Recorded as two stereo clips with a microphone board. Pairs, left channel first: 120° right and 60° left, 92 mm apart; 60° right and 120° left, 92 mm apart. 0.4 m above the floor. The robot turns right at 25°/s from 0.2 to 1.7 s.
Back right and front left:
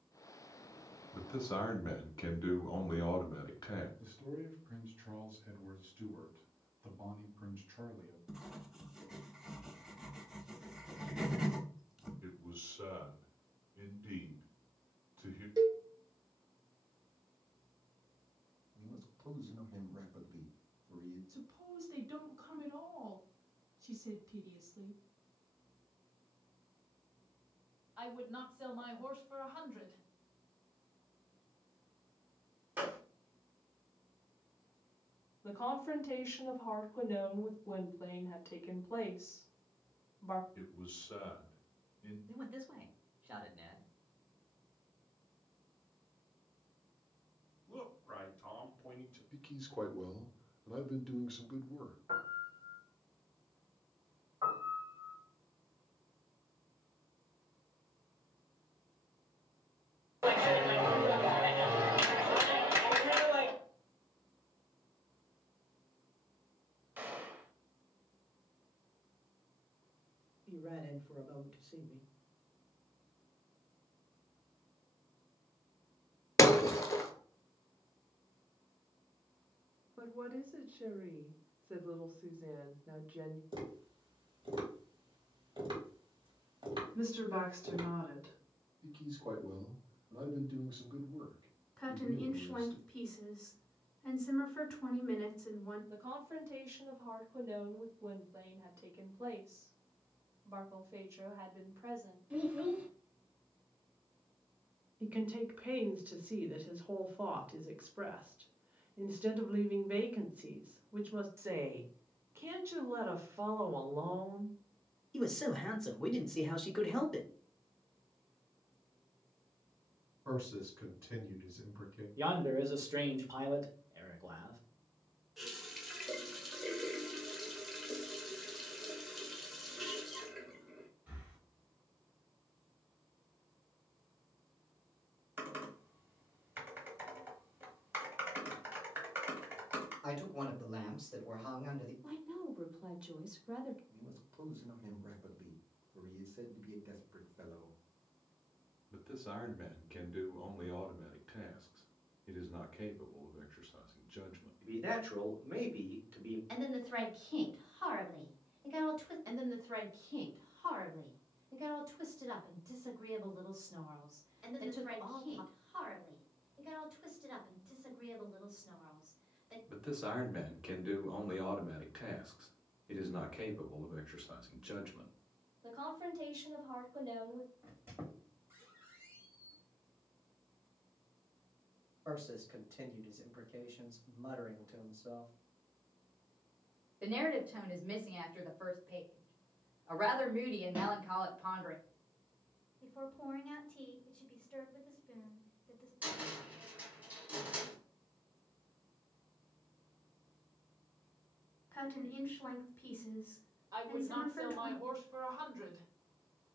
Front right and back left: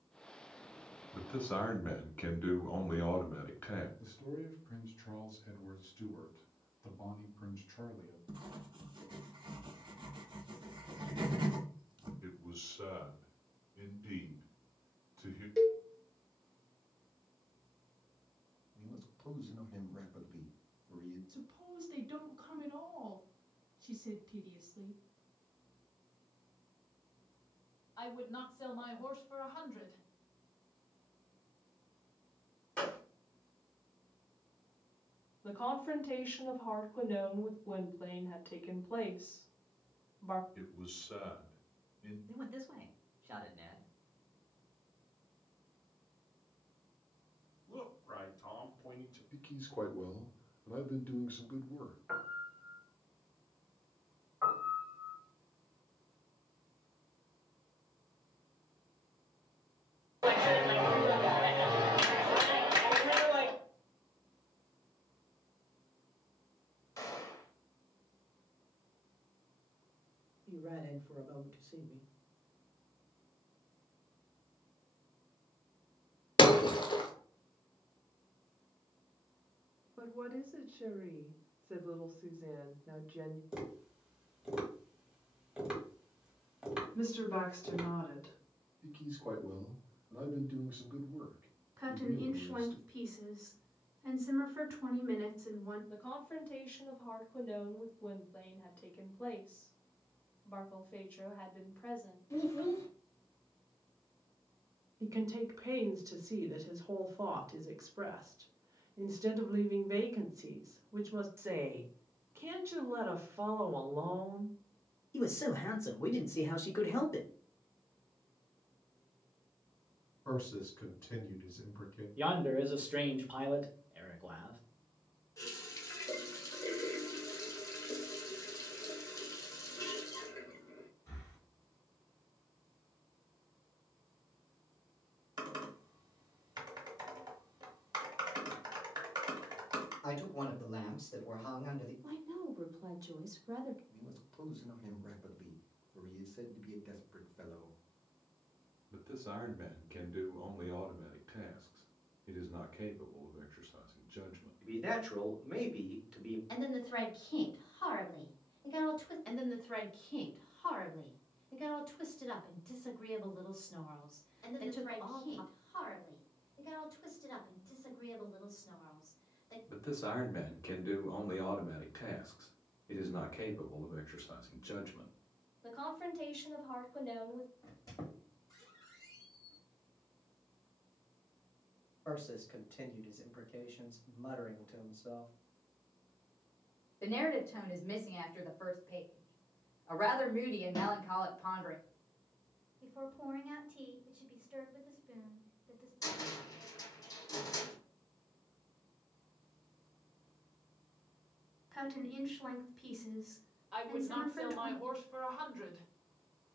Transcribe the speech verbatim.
But this Iron Man can do only automatic tasks. The story of Prince Charles Edward Stuart, the Bonnie Prince Charlie of... It was sad, indeed, to hear... We must suppose not him rapidly, for he... Suppose they don't come at all, she said piteously. I would not sell my horse for a hundred. The confrontation of Hardquanonne with Gwynplaine had taken place. Bar- it was sad. In- they went this way, shouted Ned. Look, cried Tom, pointing to the keys quite well, and I've been doing some good work. He ran in for a moment to see me. But what is it, Cherie? Said little Suzanne, now genu- Mister Baxter nodded. The keys quite well, and I've been doing some good work. Cut in inch-length pieces, and simmer for twenty minutes in one... The confrontation of Hardquanonne with Gwynplaine had taken place. Barkilphedro had been present. He can take pains to see that his whole thought is expressed, instead of leaving vacancies, which must say, can't you let a fellow alone? He was so handsome, we didn't see how she could help it. Arsus continued his imprecation. Yonder is a strange pilot, Eric laughed. I took one of the lamps that were hung under the... Why, no, replied Joyce, rather... We must close in on him rapidly, for he is said to be a desperate fellow. But this Iron Man can do only automatic tasks. It is not capable of exercising judgment. To be natural, maybe, to be... And then the thread kinked horribly. It got all twisted. And then the thread kinked horribly. It got all twisted up in disagreeable little snarls. And then the thread kinked horribly. It got all twisted up in disagreeable little snarls. But this Iron Man can do only automatic tasks. It is not capable of exercising judgment. The confrontation of Hardquanonne with... Ursus continued his imprecations, muttering to himself. The narrative tone is missing after the first page. A rather moody and melancholic pondering. Before pouring out tea, it should be stirred with a spoon, that the spoon... Cut in inch-length pieces. I would not sell my horse for a hundred.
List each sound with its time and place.
1.1 s a man speaking: 130° right, 0.9 m; by 3.9 s 115° right, 0.9 m
4.0 s a man speaking: 5° right, 2 m
8.3 s writing: 140° left, 0.8 m
12.2 s a man speaking: 105° left, 1.4 m
15.6 s a cowbell: 25° left, 1.0 m
18.7 s a man speaking: 25° left, 1.9 m
21.3 s a woman speaking: 100° left, 1.5 m
28.0 s a woman speaking: 15° right, 2 m
32.8 s a gunshot: 5° left, 1.4 m
35.4 s a woman speaking: 105° right, 1.0 m
40.5 s a man speaking: 155° right, 0.9 m
42.3 s a man speaking: 105° left, 1.0 m
47.7 s a man speaking: 50° right, 2.0 m
49.3 s a man speaking: 40° right, 0.8 m
52.1 s a piano: 30° left, 1.0 m
54.4 s a piano: 35° left, 1.9 m
60.2 s a clap: 105° left, 1.4 m
67.0 s a gunshot: 10° right, 0.6 m
70.5 s a man speaking: 135° left, 1.2 m
76.4 s breaking glass: 70° right, 0.6 m
80.0 s a woman speaking: 90° left, 0.7 m
83.5 s tapping: 40° left, 1.5 m
86.9 s a woman speaking: 5° right, 2.5 m
88.8 s a man speaking: 50° left, 1.5 m
91.8 s a woman speaking: 170° left, 1.4 m
95.9 s a woman speaking: 10° left, 1.5 m
102.3 s a child speaking: 10° right, 1.1 m
105.0 s a woman speaking: 125° left, 0.9 m
111.4 s a woman speaking: 90° left, 1.0 m
115.1 s a man speaking: 40° right, 0.9 m
120.2 s a man speaking: 5° right, 2.5 m
122.2 s a man speaking: 60° left, 0.9 m
125.4 s a running tap: 30° right, 0.8 m
131.1 s breathing: 10° right, 1.8 m
135.4 s typing on a keyboard: 120° left, 1.3 m
140.0 s a man speaking: 25° right, 2 m
142.0 s a woman speaking: 135° left, 1.0 m
143.9 s a man speaking: 20° left, 1.3 m
148.9 s a man speaking: 145° left, 0.9 m
154.6 s a man speaking: 50° left, 1.4 m
156.5 s a woman speaking: 25° right, 2 m
159.2 s a woman speaking: 20° left, 1.6 m
164.4 s a woman speaking: 20° right, 2 m
169.7 s a man speaking: 20° right, 1.5 m
175.6 s a woman speaking: 25° left, 1.8 m
177.6 s a squeak: 10° right, 2 m
182.1 s a man speaking: 5° left, 1.7 m
187.0 s a woman speaking: 10° right, 1.6 m
190.8 s a snare drum: 15° right, 1.8 m
192.8 s a woman speaking: straight behind, 1.1 m
196.0 s a cupboard door: 15° right, 1.2 m
201.7 s a woman speaking: 150° right, 1.1 m
203.7 s a woman speaking: 40° left, 1.8 m